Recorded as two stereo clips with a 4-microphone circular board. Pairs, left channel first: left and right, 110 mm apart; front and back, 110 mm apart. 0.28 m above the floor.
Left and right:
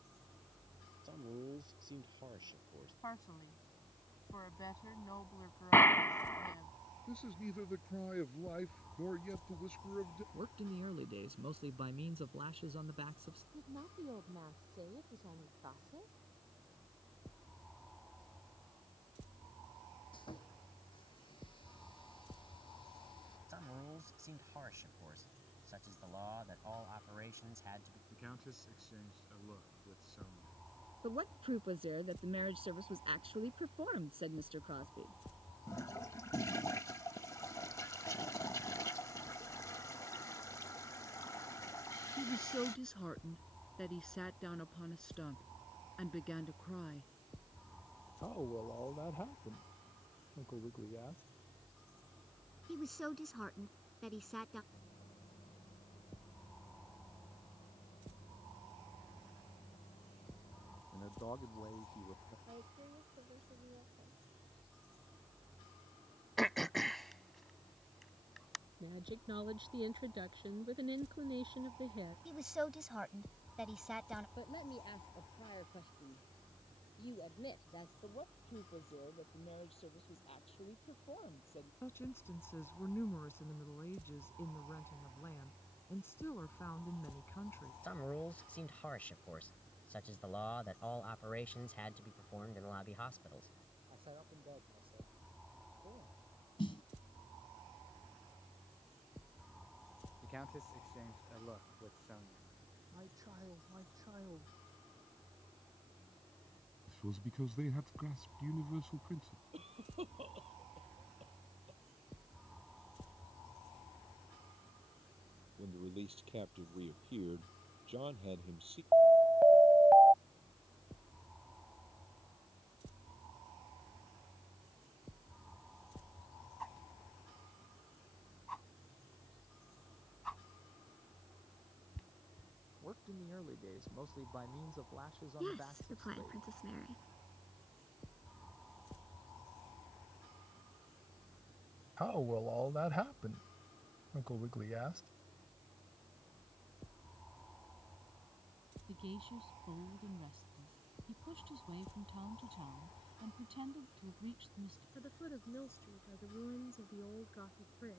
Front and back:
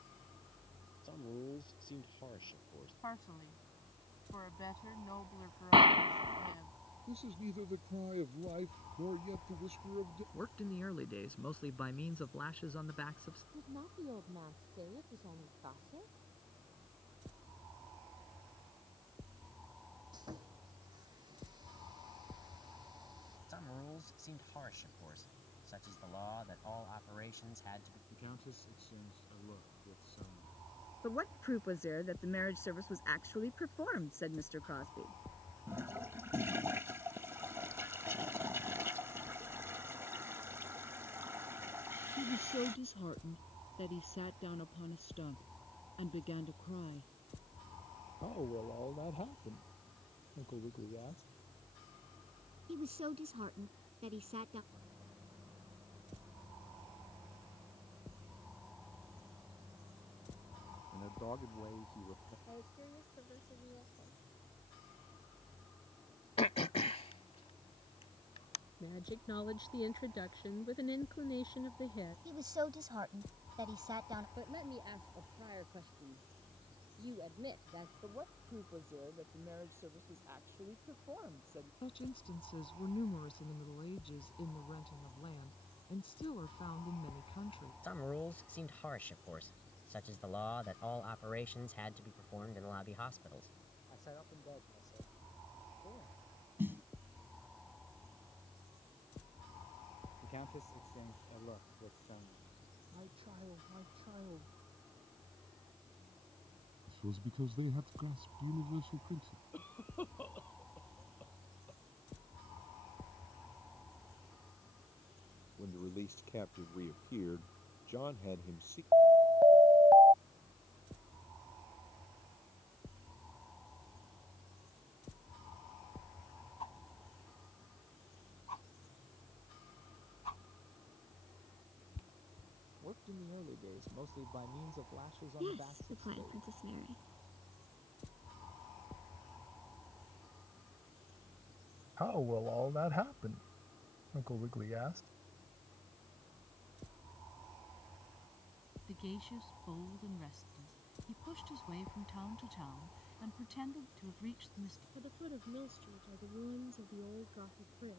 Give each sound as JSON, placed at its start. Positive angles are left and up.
{"t": 1.0, "sound": "a man speaking", "azimuth_deg": -45}
{"t": 3.0, "sound": "a woman speaking", "azimuth_deg": 45}
{"t": 5.7, "sound": "a gunshot", "azimuth_deg": 155}
{"t": 7.1, "sound": "a man speaking", "azimuth_deg": 170}
{"t": 10.3, "sound": "a man speaking", "azimuth_deg": -80}
{"t": 13.5, "sound": "a woman speaking", "azimuth_deg": -140}
{"t": 20.1, "sound": "sawing", "azimuth_deg": 130}
{"t": 23.5, "sound": "a man speaking", "azimuth_deg": -40}
{"t": 28.1, "sound": "a man speaking", "azimuth_deg": -5}
{"t": 31.0, "sound": "a woman speaking", "azimuth_deg": -65}
{"t": 35.7, "sound": "a toilet flushing", "azimuth_deg": 130}
{"t": 42.2, "sound": "a woman speaking", "azimuth_deg": 5}
{"t": 48.2, "sound": "a man speaking", "azimuth_deg": 20}
{"t": 52.7, "sound": "a woman speaking", "azimuth_deg": 180}
{"t": 54.7, "sound": "a microwave", "azimuth_deg": 110}
{"t": 60.9, "sound": "a man speaking", "azimuth_deg": 40}
{"t": 62.5, "sound": "a woman speaking", "azimuth_deg": -60}
{"t": 66.4, "sound": "throat clearing", "azimuth_deg": 0}
{"t": 68.8, "sound": "a woman speaking", "azimuth_deg": -50}
{"t": 72.2, "sound": "a woman speaking", "azimuth_deg": -175}
{"t": 74.4, "sound": "a man speaking", "azimuth_deg": 135}
{"t": 78.0, "sound": "a woman speaking", "azimuth_deg": 115}
{"t": 81.8, "sound": "a woman speaking", "azimuth_deg": 25}
{"t": 87.8, "sound": "a man speaking", "azimuth_deg": 45}
{"t": 93.9, "sound": "a man speaking", "azimuth_deg": -55}
{"t": 96.6, "sound": "a snare drum", "azimuth_deg": 115}
{"t": 100.2, "sound": "a man speaking", "azimuth_deg": -5}
{"t": 102.9, "sound": "a man speaking", "azimuth_deg": -145}
{"t": 106.9, "sound": "a man speaking", "azimuth_deg": -175}
{"t": 109.5, "sound": "a cough", "azimuth_deg": -75}
{"t": 115.6, "sound": "a man speaking", "azimuth_deg": -65}
{"t": 118.9, "sound": "an alarm", "azimuth_deg": -160}
{"t": 126.6, "sound": "a whoosh", "azimuth_deg": 5}
{"t": 132.8, "sound": "a man speaking", "azimuth_deg": -170}
{"t": 135.4, "sound": "a woman speaking", "azimuth_deg": 175}
{"t": 142.0, "sound": "a man speaking", "azimuth_deg": -160}
{"t": 148.9, "sound": "a woman speaking", "azimuth_deg": -95}
{"t": 154.9, "sound": "a woman speaking", "azimuth_deg": 155}